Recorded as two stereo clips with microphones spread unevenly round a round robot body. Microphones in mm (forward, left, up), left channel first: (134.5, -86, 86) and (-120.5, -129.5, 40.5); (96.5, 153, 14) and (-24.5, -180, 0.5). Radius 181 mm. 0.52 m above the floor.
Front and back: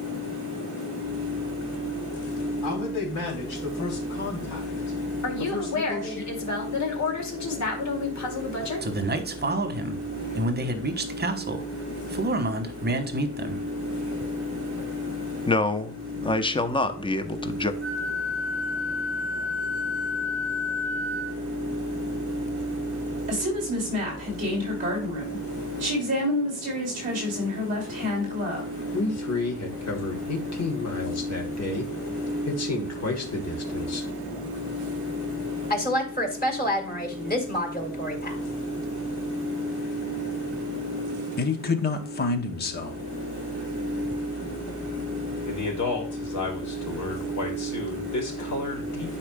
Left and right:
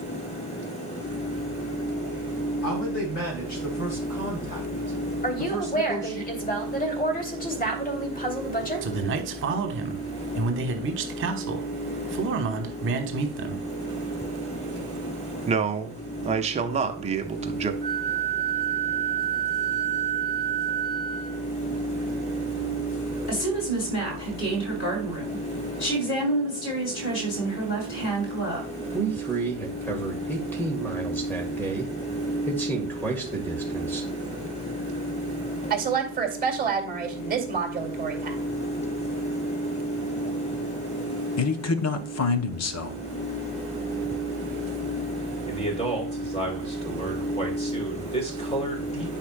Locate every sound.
2.6 s a man speaking: 25° left, 3 m; by 6.2 s 15° right, 2.5 m
5.2 s a woman speaking: 5° left, 2.5 m
8.8 s a man speaking: 155° right, 1.1 m
15.5 s a man speaking: 65° right, 0.8 m
17.8 s a flute: 5° right, 4 m
23.3 s a woman speaking: 130° left, 3 m
28.9 s a man speaking: 15° right, 1.7 m
35.7 s a woman speaking: 45° right, 2.5 m
41.4 s a man speaking: 55° left, 0.8 m
45.5 s a man speaking: 5° right, 3 m